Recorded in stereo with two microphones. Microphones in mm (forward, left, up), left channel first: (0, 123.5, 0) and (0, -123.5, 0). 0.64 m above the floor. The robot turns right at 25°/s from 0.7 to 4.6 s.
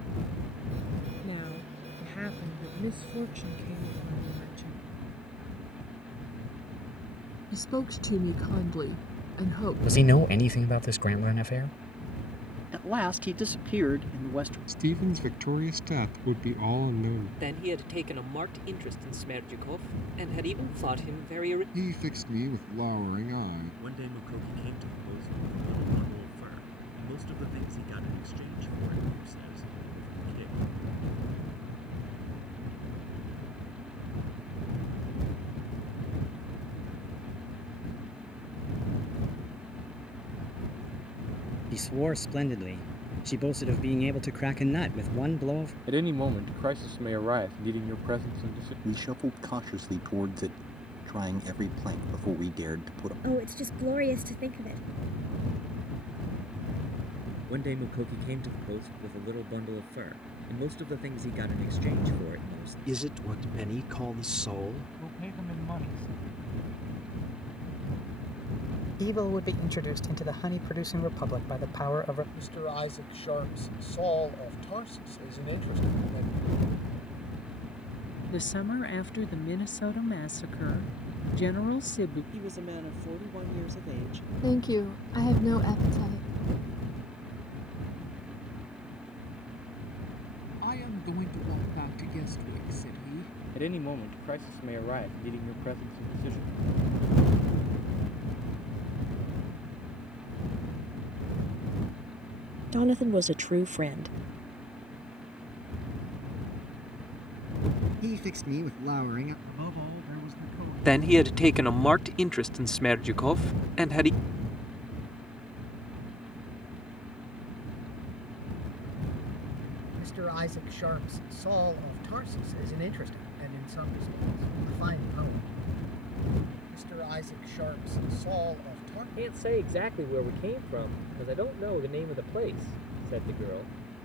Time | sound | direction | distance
1.2 | a woman speaking | 155° left | ?
7.5 | a woman speaking | 15° left (ahead or behind) | ?
9.8 | a man speaking | 40° left (ahead or behind) | ?
12.7 | a man speaking | 5° right (ahead or behind) | ?
14.7 | a man speaking | 35° right (ahead or behind) | ?
17.4 | a man speaking | 35° right (ahead or behind) | ?
21.7 | a man speaking | 40° right (ahead or behind) | ?
23.8 | a man speaking | 75° right (ahead or behind) | ?
41.7 | a man speaking | centre (ahead or behind) | ?
45.9 | a man speaking | 15° right (ahead or behind) | ?
48.8 | a man speaking | 15° right (ahead or behind) | ?
53.2 | a woman speaking | 35° right (ahead or behind) | ?
57.5 | a man speaking | 40° right (ahead or behind) | ?
62.9 | a man speaking | 5° right (ahead or behind) | ?
65.0 | a man speaking | 5° left (ahead or behind) | ?
69.0 | a man speaking | 15° left (ahead or behind) | ?
72.3 | a man speaking | 25° left (ahead or behind) | ?
78.3 | a woman speaking | 50° left (ahead or behind) | ?
82.3 | a woman speaking | 25° right (ahead or behind) | ?
84.4 | a woman speaking | 15° left (ahead or behind) | ?
90.6 | a woman speaking | 40° left (ahead or behind) | ?
93.5 | a man speaking | 30° left (ahead or behind) | ?
102.7 | a woman speaking | 30° right (ahead or behind) | ?
108.0 | a man speaking | 45° right (ahead or behind) | ?
109.5 | a man speaking | 75° right (ahead or behind) | ?
110.8 | a man speaking | centre (ahead or behind) | ?
120.0 | a man speaking | 75° right (ahead or behind) | ?
126.7 | a man speaking | 45° right (ahead or behind) | ?
129.2 | a man speaking | 45° right (ahead or behind) | ?